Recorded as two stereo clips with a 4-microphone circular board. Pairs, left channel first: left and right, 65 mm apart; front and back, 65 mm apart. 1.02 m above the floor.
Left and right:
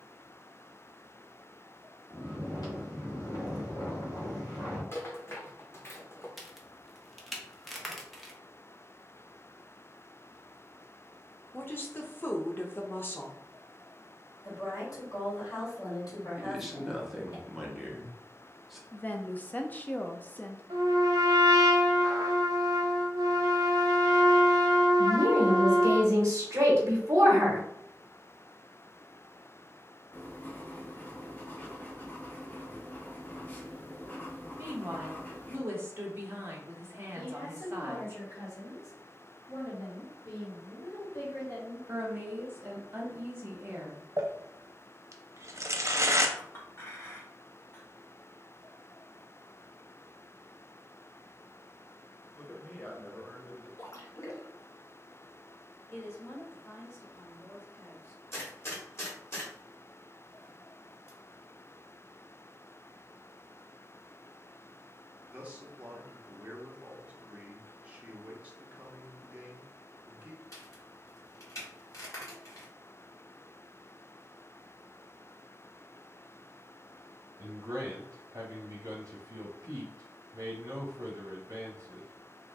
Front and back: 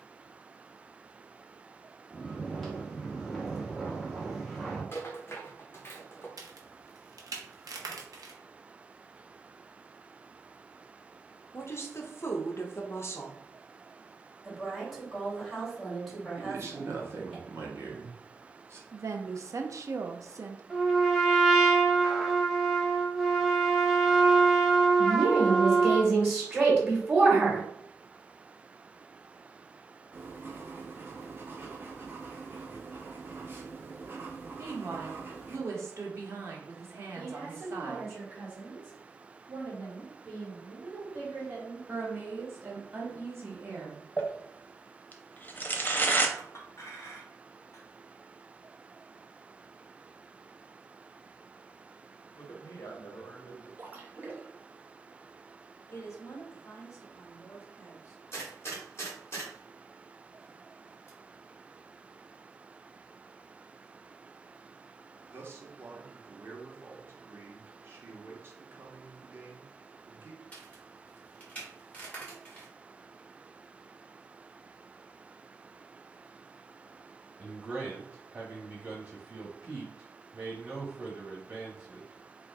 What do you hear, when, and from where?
2.1 s snoring: 90° left, 1.3 m
4.9 s a rattle: 45° left, 0.9 m
6.4 s a crack: straight behind, 0.7 m
11.5 s a woman speaking: 40° left, 0.8 m
14.4 s a woman speaking: 90° left, 2 m
16.4 s a man speaking: 170° right, 0.9 m
18.9 s a woman speaking: 150° left, 0.5 m
20.7 s a trumpet: 95° right, 0.6 m
25.0 s a woman speaking: 125° right, 1.1 m
30.1 s writing: 140° left, 0.7 m
34.6 s a woman speaking: 140° right, 0.9 m
37.1 s a woman speaking: 125° left, 1.4 m
41.9 s a woman speaking: 140° right, 1.3 m
44.2 s crumpling: 55° right, 0.5 m
46.4 s a clink: 40° left, 1.0 m
52.4 s a man speaking: 30° left, 1.0 m
53.8 s a splash: 125° left, 0.7 m
55.9 s a woman speaking: 40° left, 1.3 m
58.3 s a gunshot: 45° left, 1.5 m
65.3 s a man speaking: 150° right, 0.9 m
70.5 s a crack: 65° left, 1.8 m
77.4 s a man speaking: 125° right, 1.1 m